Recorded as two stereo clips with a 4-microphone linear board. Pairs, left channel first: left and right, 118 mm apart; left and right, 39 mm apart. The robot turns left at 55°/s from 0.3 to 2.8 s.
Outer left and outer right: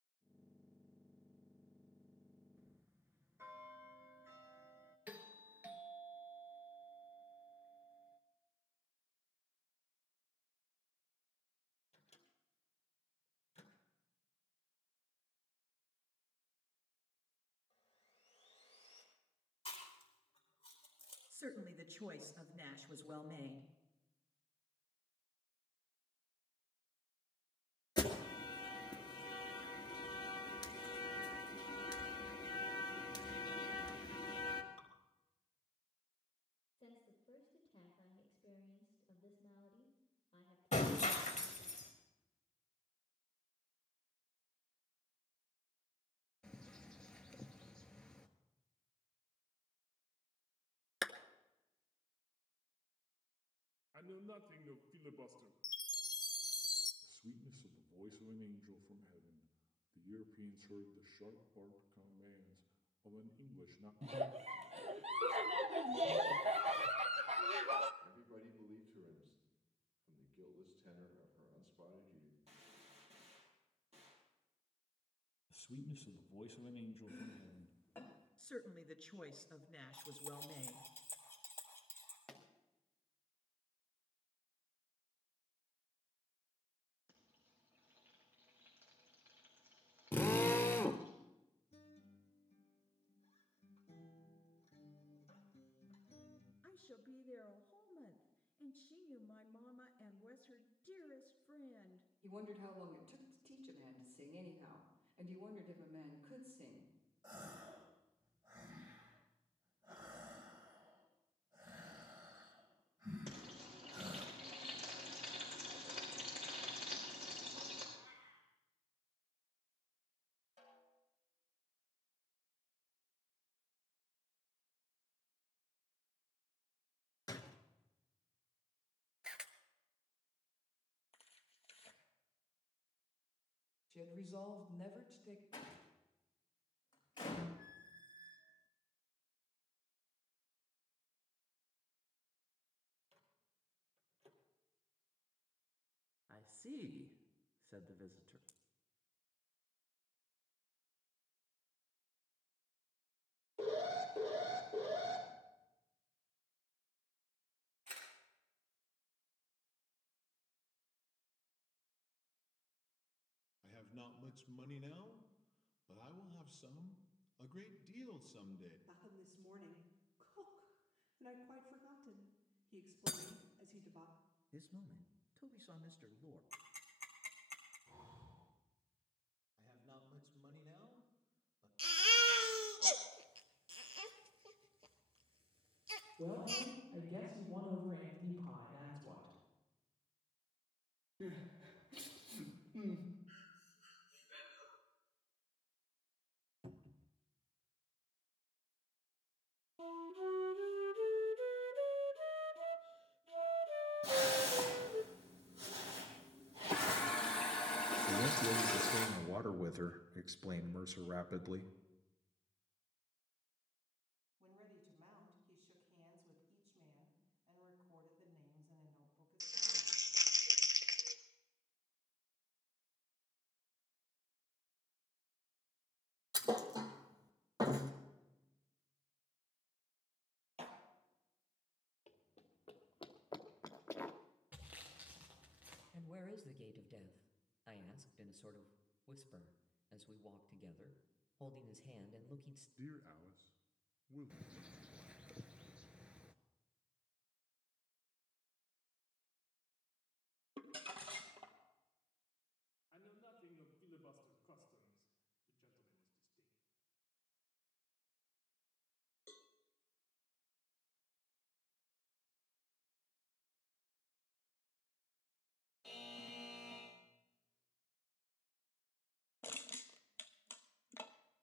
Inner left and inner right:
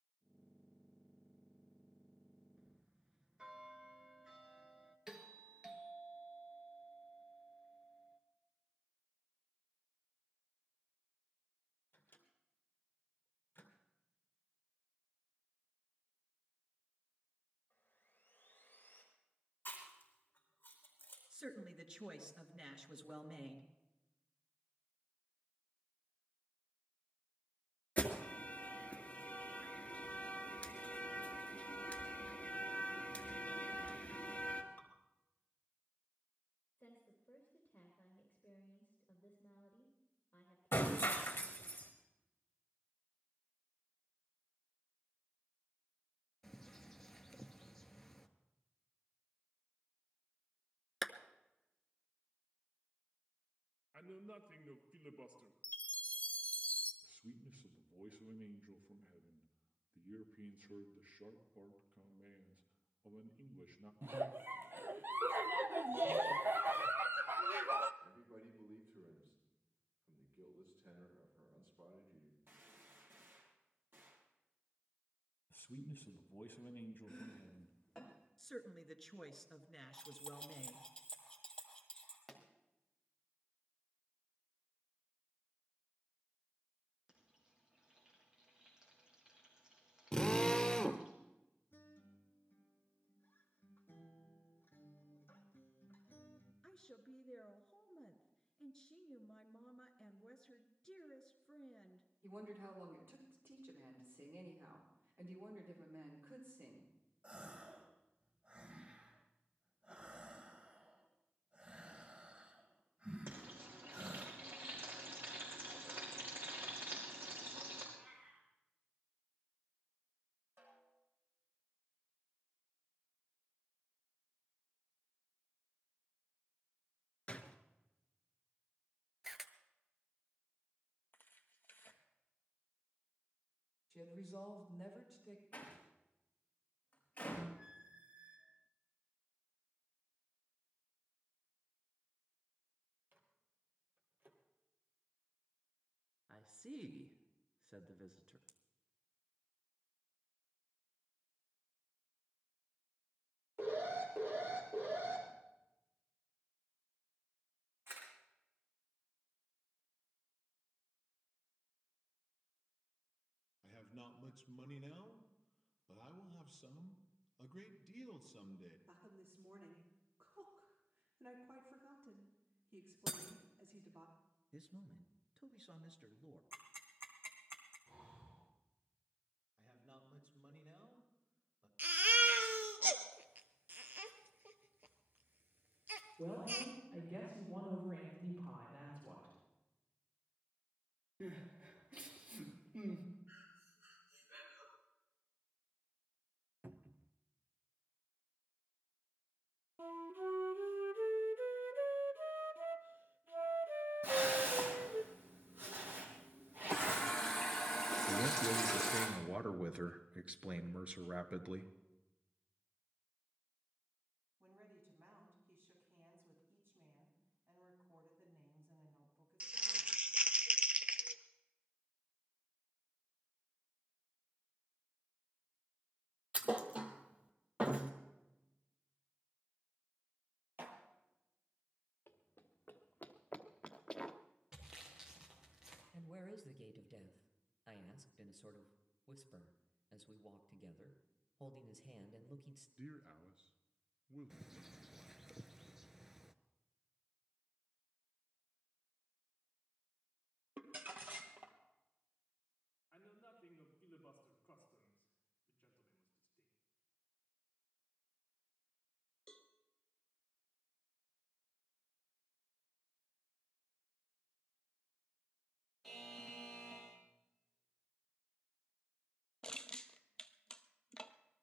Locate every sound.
2.6 s a bell: 25° right (ahead or behind), 1.5 m; by 5.0 s 20° right (ahead or behind), 1.5 m
5.1 s a doorbell: 15° right (ahead or behind), 1.9 m
11.9 s a microwave: 60° left (ahead or behind), 2 m
17.7 s sawing: 55° left (ahead or behind), 5 m
19.6 s chewing: 50° left (ahead or behind), 4.5 m
21.3 s a man speaking: 20° right (ahead or behind), 1.8 m
28.0 s an alarm: 35° left (ahead or behind), 2 m
34.8 s dripping: 50° left (ahead or behind), 2 m
36.8 s a woman speaking: 55° left (ahead or behind), 3.5 m
40.7 s breaking glass: 70° left (ahead or behind), 3 m
46.4 s a bird: 5° left (ahead or behind), 1.1 m
51.0 s a clap: centre (ahead or behind), 0.9 m
53.9 s a man speaking: 30° right (ahead or behind), 1.9 m
55.6 s a chime: 35° left (ahead or behind), 0.8 m
57.0 s a man speaking: 40° right (ahead or behind), 2 m
64.0 s a giggle: 65° right (ahead or behind), 0.6 m
68.0 s a man speaking: 80° right, 7 m
72.5 s a gunshot: 60° right (ahead or behind), 3 m
75.5 s a man speaking: 55° left (ahead or behind), 2 m
77.1 s chopping: 20° left (ahead or behind), 4.5 m
78.4 s a man speaking: 5° left (ahead or behind), 1.4 m
79.9 s cutlery clinking: 20° left (ahead or behind), 2.5 m
82.3 s a pop: 5° left (ahead or behind), 2.5 m
87.1 s frying: 20° right (ahead or behind), 6 m
90.1 s a drill: 20° left (ahead or behind), 1.3 m
91.7 s a guitar: 60° left (ahead or behind), 2 m
96.6 s a woman speaking: 15° left (ahead or behind), 1.1 m
102.2 s a woman speaking: 65° right (ahead or behind), 7.5 m
107.2 s a gasp: 35° right (ahead or behind), 3.5 m
113.3 s frying: 75° right (ahead or behind), 6 m
118.0 s a cat meowing: 30° right (ahead or behind), 5 m
120.6 s a snare drum: 80° right, 8 m
127.3 s a door slam: 30° left (ahead or behind), 1.1 m
129.2 s a camera shutter: 5° right (ahead or behind), 0.9 m
131.1 s tearing paper: 55° left (ahead or behind), 1.5 m
133.9 s a woman speaking: centre (ahead or behind), 7 m
135.5 s a door slam: 35° left (ahead or behind), 5 m
137.6 s a squeak: 30° right (ahead or behind), 0.8 m
143.1 s a microwave: 55° right (ahead or behind), 2 m
146.3 s a woman speaking: 20° right (ahead or behind), 1.1 m
148.5 s a pop: 15° right (ahead or behind), 1.0 m
153.6 s an alarm: 65° right (ahead or behind), 4.5 m
157.9 s a camera shutter: 75° right (ahead or behind), 5.5 m
163.6 s a man speaking: centre (ahead or behind), 1.9 m
168.9 s a woman speaking: 75° right (ahead or behind), 5 m
173.1 s breaking glass: 10° right (ahead or behind), 2 m
174.5 s a man speaking: 20° right (ahead or behind), 1.4 m
176.5 s ticking: 70° right (ahead or behind), 2.5 m
177.9 s breathing: 25° right (ahead or behind), 3.5 m
179.6 s a man speaking: 45° right (ahead or behind), 5 m
181.8 s a baby crying: 50° right (ahead or behind), 1.2 m
186.2 s a woman speaking: 45° right (ahead or behind), 7.5 m
191.2 s crying: 45° right (ahead or behind), 3.5 m
193.3 s breathing: 75° right (ahead or behind), 6.5 m
196.6 s a cupboard door: 55° right (ahead or behind), 0.6 m
199.8 s a flute: 55° right (ahead or behind), 0.7 m
204.0 s a whoosh: 60° right (ahead or behind), 3.5 m
206.7 s a running tap: 10° left (ahead or behind), 4.5 m
208.1 s a man speaking: 30° right (ahead or behind), 1.2 m
214.4 s a woman speaking: 65° right (ahead or behind), 9.5 m
219.4 s crumpling: 30° right (ahead or behind), 0.8 m
226.3 s a thud: 30° right (ahead or behind), 1.4 m
230.6 s dishes clattering: 55° right (ahead or behind), 1.9 m
232.1 s running footsteps: 75° left (ahead or behind), 1.2 m; by 234.2 s 10° left (ahead or behind), 1.0 m
234.5 s sawing: 15° right (ahead or behind), 4 m
235.9 s a man speaking: 5° right (ahead or behind), 1.9 m
242.8 s a man speaking: 25° right (ahead or behind), 1.2 m
244.3 s a bird: 10° right (ahead or behind), 0.6 m
250.6 s crumpling: 45° right (ahead or behind), 1.8 m
252.9 s a man speaking: 45° left (ahead or behind), 5 m
259.3 s a cowbell: 20° left (ahead or behind), 1.2 m
265.8 s a buzzer: centre (ahead or behind), 8 m
269.4 s crushing: 20° left (ahead or behind), 0.8 m